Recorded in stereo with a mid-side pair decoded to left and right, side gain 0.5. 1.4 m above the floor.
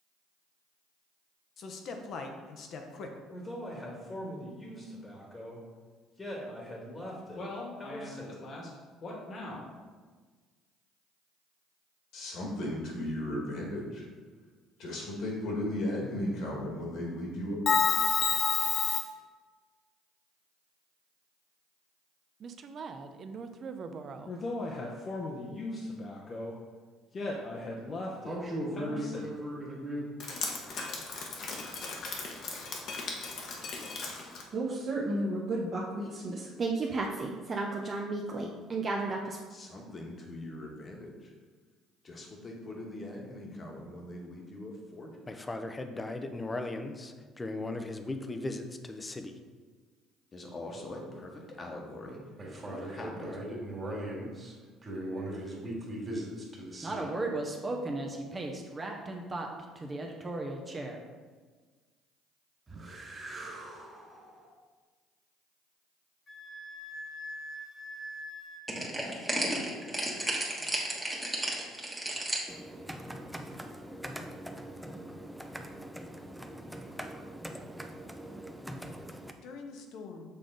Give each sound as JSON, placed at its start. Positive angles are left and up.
{"t": 1.6, "sound": "a man speaking", "azimuth_deg": 55, "distance_m": 0.9}
{"t": 3.3, "sound": "a man speaking", "azimuth_deg": 25, "distance_m": 1.4}
{"t": 7.3, "sound": "a man speaking", "azimuth_deg": 50, "distance_m": 1.5}
{"t": 12.1, "sound": "a man speaking", "azimuth_deg": 65, "distance_m": 1.9}
{"t": 17.7, "sound": "a bell", "azimuth_deg": 55, "distance_m": 0.6}
{"t": 22.4, "sound": "a woman speaking", "azimuth_deg": -45, "distance_m": 0.5}
{"t": 24.3, "sound": "a man speaking", "azimuth_deg": 40, "distance_m": 0.8}
{"t": 28.2, "sound": "a man speaking", "azimuth_deg": -10, "distance_m": 1.7}
{"t": 30.2, "sound": "dripping", "azimuth_deg": 60, "distance_m": 1.1}
{"t": 34.5, "sound": "a woman speaking", "azimuth_deg": -45, "distance_m": 1.3}
{"t": 36.6, "sound": "a woman speaking", "azimuth_deg": -35, "distance_m": 0.6}
{"t": 39.5, "sound": "a man speaking", "azimuth_deg": 35, "distance_m": 1.4}
{"t": 45.3, "sound": "a man speaking", "azimuth_deg": 20, "distance_m": 0.6}
{"t": 50.3, "sound": "a man speaking", "azimuth_deg": 35, "distance_m": 1.2}
{"t": 52.4, "sound": "a man speaking", "azimuth_deg": -25, "distance_m": 2.0}
{"t": 56.8, "sound": "a man speaking", "azimuth_deg": -25, "distance_m": 0.8}
{"t": 62.7, "sound": "a whoosh", "azimuth_deg": -25, "distance_m": 2.5}
{"t": 66.3, "sound": "a flute", "azimuth_deg": 40, "distance_m": 1.4}
{"t": 68.7, "sound": "crushing", "azimuth_deg": -10, "distance_m": 1.3}
{"t": 72.5, "sound": "typing on a keyboard", "azimuth_deg": 0, "distance_m": 0.5}
{"t": 79.4, "sound": "a woman speaking", "azimuth_deg": 70, "distance_m": 0.8}